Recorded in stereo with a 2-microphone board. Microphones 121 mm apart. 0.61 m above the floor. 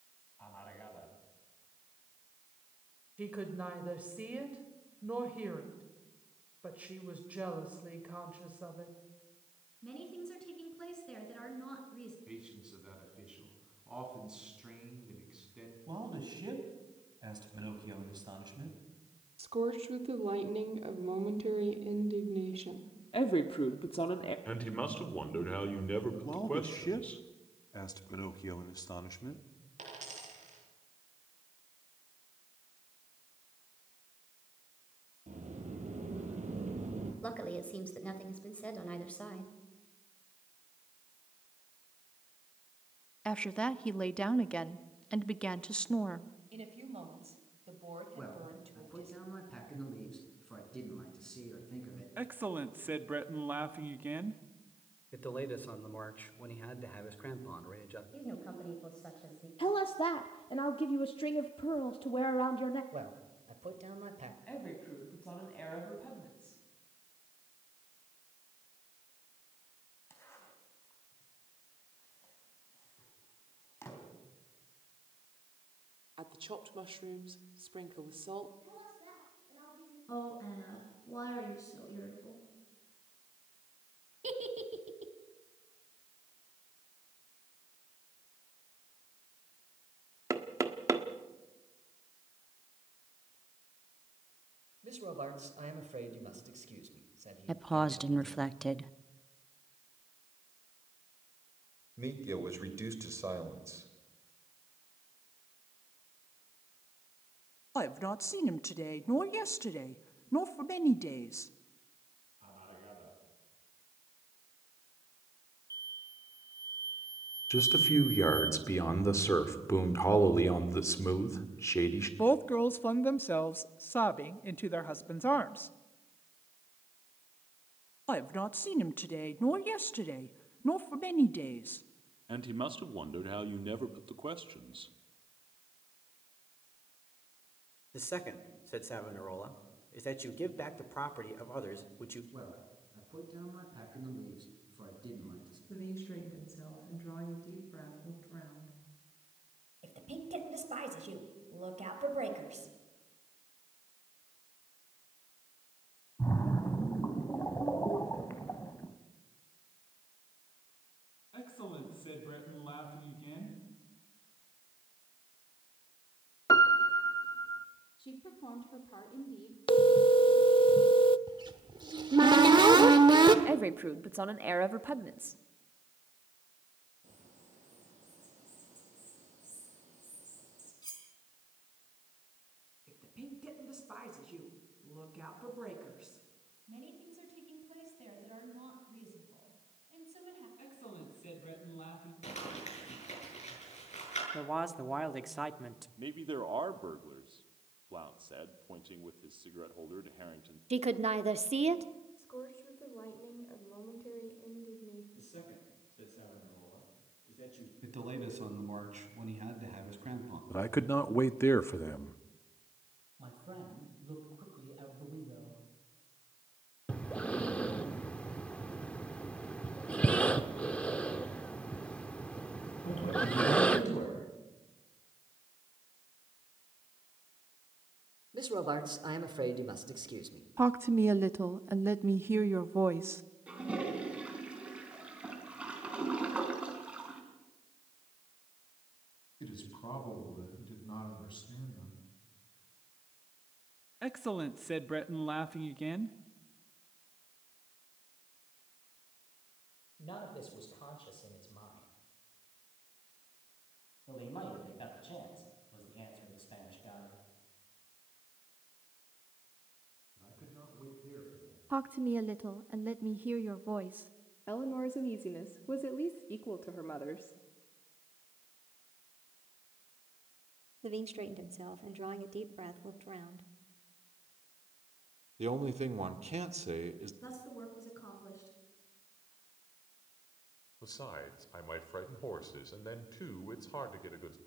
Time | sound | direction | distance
0.4 | a man speaking | 15° left (ahead or behind) | 5 m
3.2 | a woman speaking | 10° right (ahead or behind) | 2.5 m
9.8 | a woman speaking | 5° left (ahead or behind) | 6 m
12.3 | a man speaking | 10° right (ahead or behind) | 6.5 m
15.9 | a man speaking | 35° right (ahead or behind) | 5 m
19.4 | a woman speaking | 55° right (ahead or behind) | 1.9 m
23.1 | a woman speaking | 50° left (ahead or behind) | 1.1 m
24.4 | a man speaking | 10° left (ahead or behind) | 2.5 m
26.2 | a man speaking | 30° left (ahead or behind) | 1.2 m
29.8 | a dropped coin | 75° right (ahead or behind) | 8 m
35.3 | a sliding door | 80° right | 3.5 m
37.2 | a woman speaking | 10° left (ahead or behind) | 2.5 m
43.2 | a woman speaking | 10° left (ahead or behind) | 0.7 m
46.5 | a woman speaking | 60° right (ahead or behind) | 3.5 m
48.2 | a man speaking | 5° left (ahead or behind) | 6 m
52.2 | a man speaking | 15° right (ahead or behind) | 1.0 m
55.1 | a man speaking | 15° left (ahead or behind) | 2.0 m
58.1 | a woman speaking | 5° left (ahead or behind) | 3.5 m
59.6 | a woman speaking | 45° left (ahead or behind) | 1.0 m
62.9 | a man speaking | 65° right (ahead or behind) | 2.5 m
64.5 | a woman speaking | 10° left (ahead or behind) | 4 m
70.1 | a zipper | 20° left (ahead or behind) | 4 m
76.2 | a woman speaking | 45° right (ahead or behind) | 1.4 m
78.6 | a woman speaking | 55° right (ahead or behind) | 9.5 m
80.1 | a woman speaking | 30° left (ahead or behind) | 6 m
84.2 | a giggle | 75° right (ahead or behind) | 1.7 m
90.3 | knocking | 25° right (ahead or behind) | 1.3 m
94.8 | a man speaking | 75° right (ahead or behind) | 3 m
97.5 | a woman speaking | centre (ahead or behind) | 0.6 m
102.0 | a man speaking | 25° right (ahead or behind) | 2.5 m
107.8 | a woman speaking | 25° left (ahead or behind) | 0.7 m
112.4 | a man speaking | 75° right (ahead or behind) | 6.5 m
115.7 | an explosion | 30° left (ahead or behind) | 1.5 m
117.5 | a man speaking | 25° left (ahead or behind) | 2 m
122.2 | a woman speaking | 15° left (ahead or behind) | 0.7 m
128.1 | a woman speaking | 15° left (ahead or behind) | 0.6 m
132.3 | a man speaking | 45° right (ahead or behind) | 1.1 m
137.9 | a man speaking | 20° left (ahead or behind) | 1.8 m
142.3 | a man speaking | 40° right (ahead or behind) | 6 m
145.7 | a woman speaking | 20° left (ahead or behind) | 8 m
149.8 | a woman speaking | 70° right (ahead or behind) | 3.5 m
156.2 | a splash | 25° left (ahead or behind) | 1.7 m
161.3 | a man speaking | 45° left (ahead or behind) | 7 m
166.5 | a piano | 30° left (ahead or behind) | 1.1 m
168.0 | a woman speaking | 40° left (ahead or behind) | 1.8 m
169.7 | a phone ringing | 45° left (ahead or behind) | 0.6 m
171.3 | a cupboard door | 40° right (ahead or behind) | 1.3 m
173.4 | a woman speaking | 15° right (ahead or behind) | 0.8 m
177.0 | a bird | 85° right | 5.5 m
180.8 | cutlery clinking | 35° left (ahead or behind) | 3.5 m
182.9 | a woman speaking | 5° right (ahead or behind) | 5.5 m
186.7 | a woman speaking | 65° right (ahead or behind) | 4.5 m
190.6 | a man speaking | 80° left | 7.5 m
192.2 | crumpling | 65° left (ahead or behind) | 8.5 m
194.3 | a man speaking | centre (ahead or behind) | 1.2 m
196.0 | a man speaking | 45° right (ahead or behind) | 1.1 m
200.7 | a woman speaking | 60° right (ahead or behind) | 1.1 m
202.2 | a woman speaking | 20° left (ahead or behind) | 2.5 m
205.2 | a man speaking | 75° left (ahead or behind) | 9.5 m
207.8 | a man speaking | 75° right (ahead or behind) | 3.5 m
210.5 | a man speaking | 20° left (ahead or behind) | 0.6 m
213.2 | a man speaking | 45° right (ahead or behind) | 4 m
216.9 | breathing | 10° left (ahead or behind) | 1.1 m
222.8 | a man speaking | 70° left (ahead or behind) | 6.5 m
228.3 | a man speaking | 35° right (ahead or behind) | 2 m
230.6 | a woman speaking | 20° right (ahead or behind) | 0.6 m
233.5 | a toilet flushing | 10° right (ahead or behind) | 4 m
239.4 | a man speaking | 45° left (ahead or behind) | 5.5 m
244.0 | a man speaking | centre (ahead or behind) | 0.6 m
250.0 | a man speaking | 45° left (ahead or behind) | 2.5 m
254.1 | a man speaking | 45° left (ahead or behind) | 5 m
260.2 | a man speaking | 20° right (ahead or behind) | 5.5 m
261.7 | a woman speaking | 15° right (ahead or behind) | 0.7 m
264.5 | a woman speaking | 15° left (ahead or behind) | 1.0 m
270.8 | a woman speaking | 60° right (ahead or behind) | 1.3 m
275.4 | a man speaking | 60° right (ahead or behind) | 1.3 m
277.2 | a woman speaking | 25° left (ahead or behind) | 6.5 m
280.8 | a man speaking | 30° left (ahead or behind) | 2.0 m